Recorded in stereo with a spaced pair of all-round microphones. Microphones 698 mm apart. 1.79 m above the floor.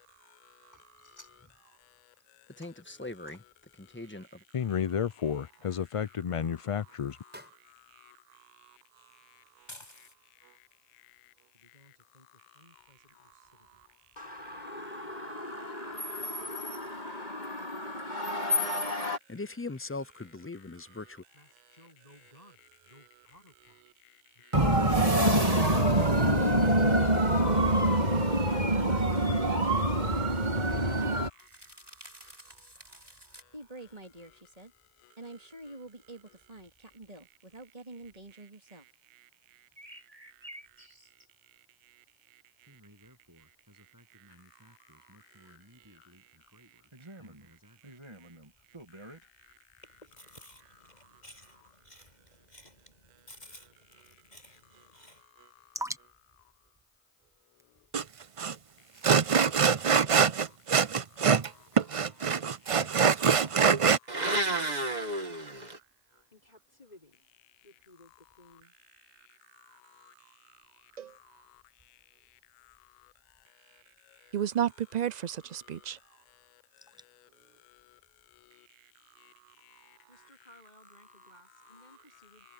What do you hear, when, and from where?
0.7 s footsteps: 25° left (ahead or behind)
2.5 s a man speaking: 15° left (ahead or behind)
4.5 s a man speaking: 50° left (ahead or behind)
7.3 s a pop: 15° right (ahead or behind)
9.7 s dishes clattering: 75° left (ahead or behind)
11.5 s a man speaking: 65° right (ahead or behind)
14.2 s a siren: 75° left (ahead or behind); by 19.2 s 85° left
19.3 s a man speaking: 20° left (ahead or behind)
21.3 s a man speaking: 60° left (ahead or behind)
24.5 s a siren: 45° right (ahead or behind); by 31.3 s 85° right
31.4 s a crack: 30° right (ahead or behind)
33.5 s a woman speaking: 55° right (ahead or behind)
39.8 s a bird: 50° right (ahead or behind)
42.7 s a man speaking: 25° right (ahead or behind)
46.9 s a man speaking: 40° right (ahead or behind)
49.8 s chewing: 70° left (ahead or behind)
55.8 s dripping: 5° right (ahead or behind)
57.9 s sawing: 50° right (ahead or behind)
64.1 s a blender: 70° right (ahead or behind)
66.3 s a woman speaking: 65° left (ahead or behind)
71.0 s a cowbell: 65° right (ahead or behind)
74.3 s a woman speaking: 70° right (ahead or behind)
76.8 s dripping: 5° right (ahead or behind)
80.1 s a woman speaking: 80° left